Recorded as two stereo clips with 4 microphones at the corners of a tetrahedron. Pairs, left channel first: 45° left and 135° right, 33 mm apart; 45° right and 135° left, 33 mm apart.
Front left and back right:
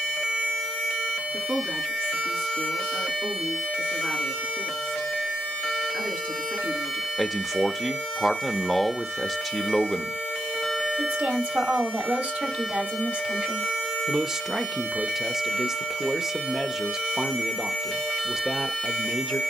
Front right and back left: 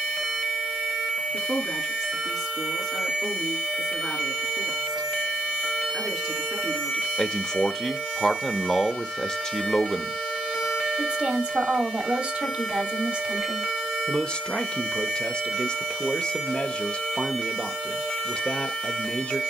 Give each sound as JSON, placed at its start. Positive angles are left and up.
{"t": 1.3, "sound": "a woman speaking", "azimuth_deg": -145, "distance_m": 4.5}
{"t": 7.2, "sound": "a man speaking", "azimuth_deg": -50, "distance_m": 1.0}
{"t": 11.0, "sound": "a woman speaking", "azimuth_deg": -170, "distance_m": 2.0}
{"t": 14.1, "sound": "a man speaking", "azimuth_deg": -70, "distance_m": 0.9}